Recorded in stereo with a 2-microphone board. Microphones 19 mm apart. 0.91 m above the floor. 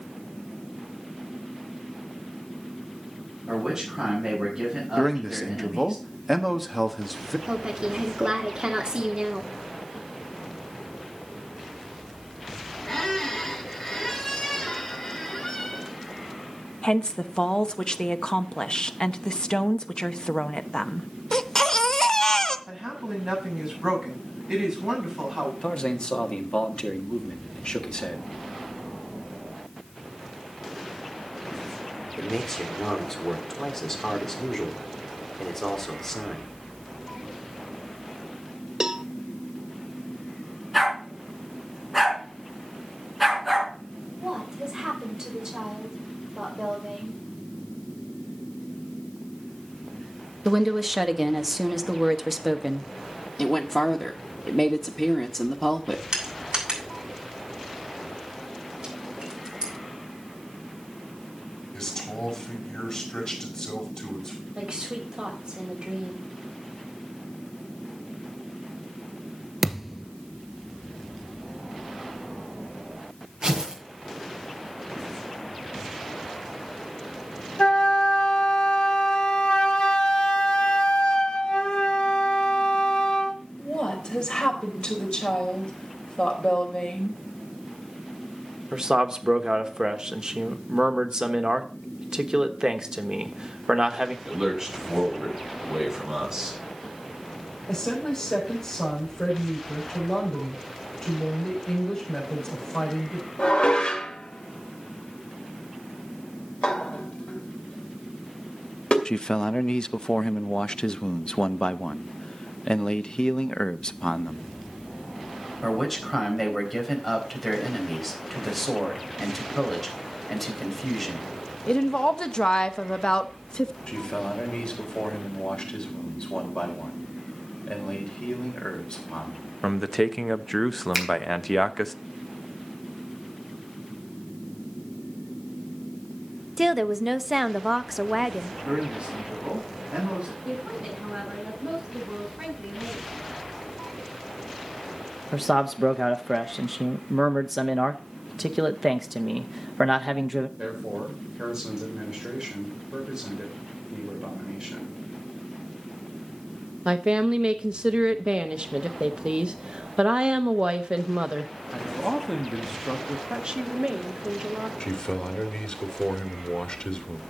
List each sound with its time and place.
3.5 s a man speaking: 20° right (ahead or behind), 6.5 m
5.0 s a man speaking: 5° left (ahead or behind), 1.4 m
7.5 s a woman speaking: 45° right (ahead or behind), 1.7 m
12.9 s a squeak: 30° left (ahead or behind), 5 m
16.8 s a woman speaking: 55° left (ahead or behind), 0.8 m
21.3 s a baby crying: 35° left (ahead or behind), 0.7 m
22.7 s a woman speaking: 30° right (ahead or behind), 7.5 m
25.6 s a man speaking: 65° left (ahead or behind), 1.7 m
32.2 s a man speaking: 30° left (ahead or behind), 3 m
38.8 s a cowbell: 40° right (ahead or behind), 0.6 m
40.7 s a dog barking: 5° left (ahead or behind), 4 m
44.1 s a woman speaking: 30° right (ahead or behind), 4.5 m
50.5 s a woman speaking: 5° right (ahead or behind), 1.2 m
53.4 s a woman speaking: 25° left (ahead or behind), 0.9 m
56.1 s crushing: 35° right (ahead or behind), 8.5 m
61.7 s a man speaking: 45° left (ahead or behind), 6.5 m
64.5 s a woman speaking: 45° right (ahead or behind), 5 m
69.6 s a thud: 10° right (ahead or behind), 1.0 m
73.4 s tearing paper: 30° right (ahead or behind), 7 m
77.6 s a flute: 65° left (ahead or behind), 1.5 m
83.6 s a woman speaking: 65° left (ahead or behind), 4 m
88.7 s a man speaking: 45° right (ahead or behind), 1.2 m
94.2 s a man speaking: 20° right (ahead or behind), 7.5 m
97.7 s a woman speaking: 35° left (ahead or behind), 5 m
103.4 s dishes clattering: 80° left, 2.5 m
109.0 s a man speaking: 45° left (ahead or behind), 0.5 m
115.6 s a man speaking: 15° left (ahead or behind), 3.5 m
121.7 s a woman speaking: 40° left (ahead or behind), 0.7 m
123.9 s a man speaking: 70° left (ahead or behind), 4 m
129.6 s a man speaking: 15° left (ahead or behind), 0.6 m
130.9 s a finger snap: 10° left (ahead or behind), 3.5 m
136.6 s a woman speaking: 15° right (ahead or behind), 0.5 m
138.7 s a man speaking: 55° right (ahead or behind), 6.5 m
140.4 s a woman speaking: 25° right (ahead or behind), 8 m
145.3 s a man speaking: 15° right (ahead or behind), 0.5 m
150.6 s a man speaking: 30° right (ahead or behind), 3.5 m
156.8 s a woman speaking: 60° right (ahead or behind), 0.7 m
161.7 s a man speaking: 5° left (ahead or behind), 1.2 m
163.3 s a woman speaking: 50° right (ahead or behind), 1.5 m
164.8 s a man speaking: 55° left (ahead or behind), 1.9 m